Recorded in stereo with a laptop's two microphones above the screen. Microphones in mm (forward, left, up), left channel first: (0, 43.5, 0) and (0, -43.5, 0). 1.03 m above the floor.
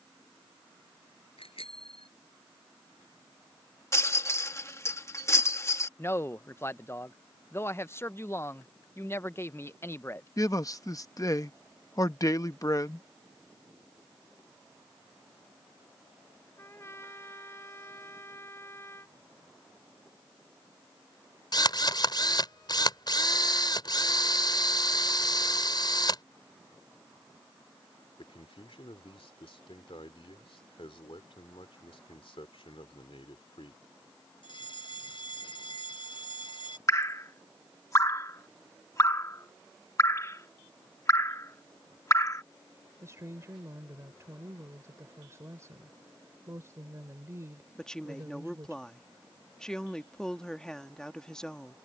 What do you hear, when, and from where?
1.4 s a bicycle bell: 85° left
3.9 s a rattle: 30° left (ahead or behind)
6.0 s a man speaking: 25° left (ahead or behind)
10.4 s a man speaking: 40° left (ahead or behind)
16.6 s a trumpet: 30° left (ahead or behind)
21.5 s a drill: 50° left (ahead or behind)
28.2 s a man speaking: 75° left (ahead or behind)
34.4 s a fire alarm: 60° left (ahead or behind)
36.9 s dripping: 35° left (ahead or behind)
43.0 s a woman speaking: 30° right (ahead or behind)
47.8 s a woman speaking: 10° left (ahead or behind)